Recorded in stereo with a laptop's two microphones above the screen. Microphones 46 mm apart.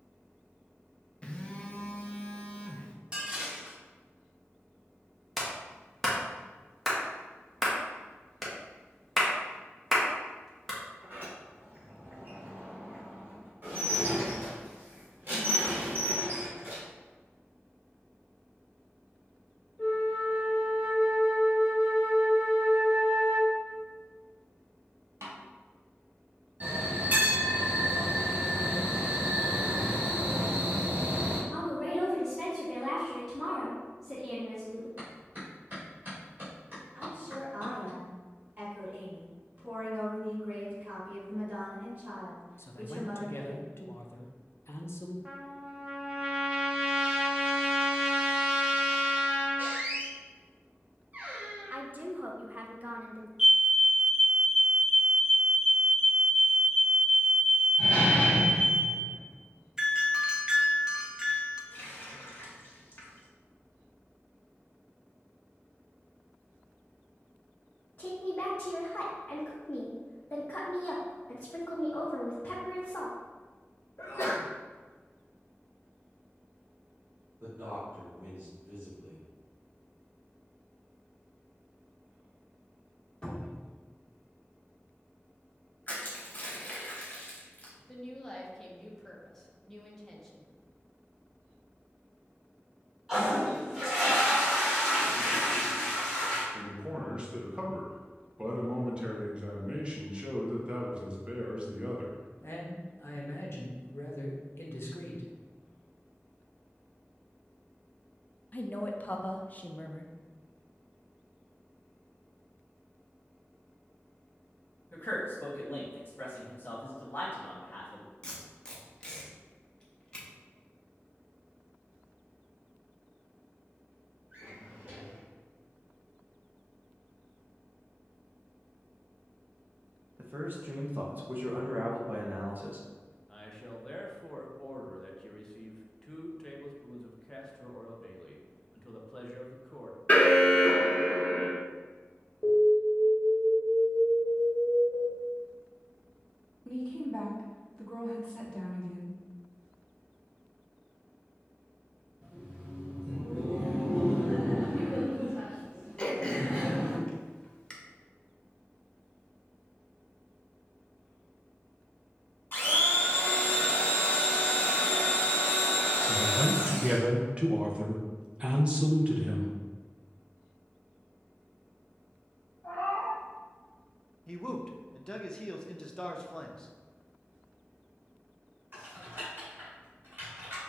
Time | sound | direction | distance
1.2 | a phone buzzing | 20° left (ahead or behind) | 0.5 m
3.1 | dishes clattering | 20° right (ahead or behind) | 1.1 m
5.4 | a clap | centre (ahead or behind) | 1.2 m
11.0 | a sliding door | 45° right (ahead or behind) | 1.8 m
13.6 | dishes clattering | 45° right (ahead or behind) | 1.8 m
19.8 | a flute | 5° left (ahead or behind) | 1.5 m
25.2 | a snare drum | 80° right | 0.7 m
26.6 | a bell | 35° right (ahead or behind) | 1.4 m
31.5 | a woman speaking | centre (ahead or behind) | 0.8 m
35.0 | a clap | 40° right (ahead or behind) | 2.0 m
37.0 | a woman speaking | 40° right (ahead or behind) | 2.0 m
42.6 | a man speaking | 60° left (ahead or behind) | 0.5 m
45.2 | a trumpet | 20° right (ahead or behind) | 0.6 m
49.6 | a squeak | 35° right (ahead or behind) | 0.6 m
51.7 | a woman speaking | 40° right (ahead or behind) | 0.6 m
53.4 | a fire alarm | 15° right (ahead or behind) | 1.6 m
57.8 | a door slam | 40° left (ahead or behind) | 1.0 m
59.8 | a doorbell | 20° right (ahead or behind) | 0.6 m
61.7 | a running tap | 45° left (ahead or behind) | 1.3 m
68.0 | a woman speaking | 40° left (ahead or behind) | 0.8 m
74.0 | a sneeze | 65° left (ahead or behind) | 0.9 m
77.4 | a man speaking | 40° right (ahead or behind) | 1.3 m
83.2 | a cupboard door | 15° left (ahead or behind) | 1.6 m
85.9 | crushing | 35° left (ahead or behind) | 1.0 m
87.8 | a woman speaking | 10° left (ahead or behind) | 0.7 m
93.1 | a toilet flushing | 5° right (ahead or behind) | 1.2 m
96.5 | a man speaking | 25° right (ahead or behind) | 0.8 m
102.4 | a man speaking | 55° left (ahead or behind) | 0.9 m
108.5 | a woman speaking | 35° left (ahead or behind) | 0.5 m
114.9 | a man speaking | 45° left (ahead or behind) | 1.5 m
118.2 | tape being pulled | 20° left (ahead or behind) | 0.7 m
124.3 | a drawer | 30° right (ahead or behind) | 1.6 m
130.2 | a man speaking | 40° right (ahead or behind) | 0.7 m
133.3 | a man speaking | 10° left (ahead or behind) | 0.6 m
140.1 | an alarm | 30° left (ahead or behind) | 0.9 m
142.4 | an alarm | 25° left (ahead or behind) | 0.9 m
146.7 | a woman speaking | 20° left (ahead or behind) | 1.4 m
152.2 | laughter | 25° right (ahead or behind) | 1.3 m
156.0 | throat clearing | 20° left (ahead or behind) | 0.7 m
162.5 | a blender | 50° left (ahead or behind) | 1.6 m
166.0 | a man speaking | 25° right (ahead or behind) | 0.6 m
172.6 | a cat meowing | 55° left (ahead or behind) | 1.0 m
174.3 | a man speaking | 15° left (ahead or behind) | 0.6 m
178.7 | typing on a keyboard | 45° right (ahead or behind) | 1.7 m